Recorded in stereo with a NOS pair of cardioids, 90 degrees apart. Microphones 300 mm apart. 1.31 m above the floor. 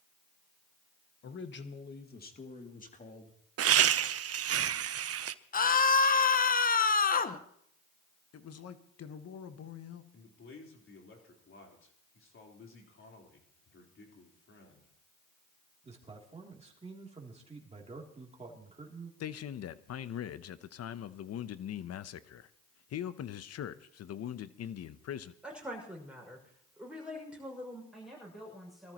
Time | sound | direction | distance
1.2 | a man speaking | 45° left | 1.4 m
3.6 | laughter | 55° right | 0.8 m
5.5 | a scream | 30° left | 1.1 m
8.3 | a man speaking | 55° left | 1.3 m
10.1 | a man speaking | 40° left | 4 m
15.8 | a man speaking | 20° right | 3 m
19.2 | a man speaking | 55° left | 0.9 m
25.4 | a woman speaking | 5° right | 6 m
27.9 | a woman speaking | straight ahead | 6.5 m